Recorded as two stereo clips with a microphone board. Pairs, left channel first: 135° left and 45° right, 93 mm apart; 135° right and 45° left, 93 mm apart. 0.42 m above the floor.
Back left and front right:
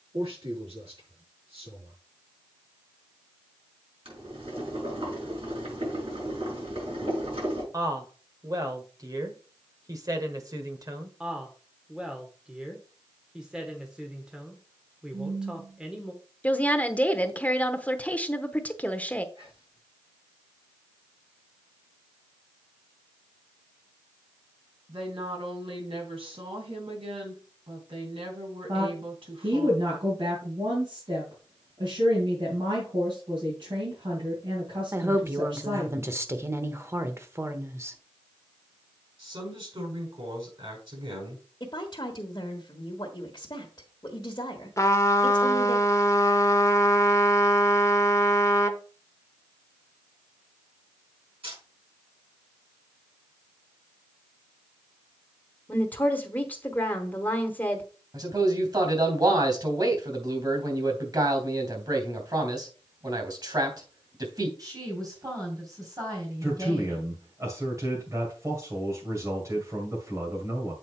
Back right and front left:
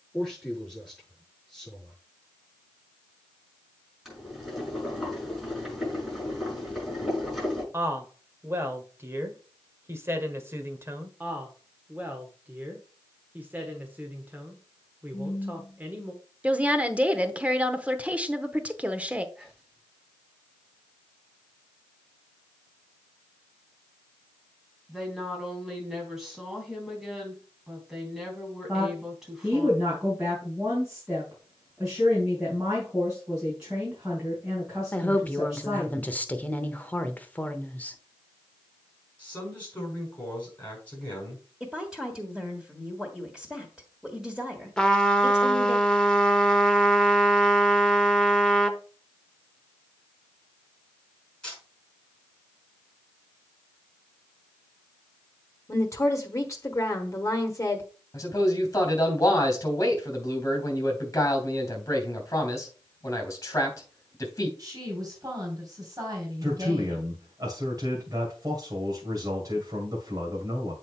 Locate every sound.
0.1 s a man speaking: 50° right, 6 m
4.0 s boiling: 45° right, 6.5 m
7.7 s a woman speaking: 10° right, 1.4 m
11.2 s a woman speaking: 20° left, 1.3 m
15.1 s a phone buzzing: 75° right, 3 m
16.4 s a woman speaking: 95° left, 0.8 m
19.4 s whispering: 35° right, 3.5 m
24.9 s a woman speaking: 40° right, 3.5 m
28.7 s a woman speaking: 35° right, 3.5 m
34.9 s a woman speaking: 75° right, 0.9 m
39.2 s a man speaking: 65° right, 5.5 m
41.6 s a woman speaking: 130° left, 1.3 m
44.8 s a trumpet: 150° left, 0.8 m
51.4 s a camera shutter: 55° right, 5.5 m
55.7 s a woman speaking: 165° right, 1.2 m
58.1 s a man speaking: 80° right, 3 m
64.6 s a woman speaking: straight ahead, 3.5 m
66.4 s a man speaking: 5° left, 2 m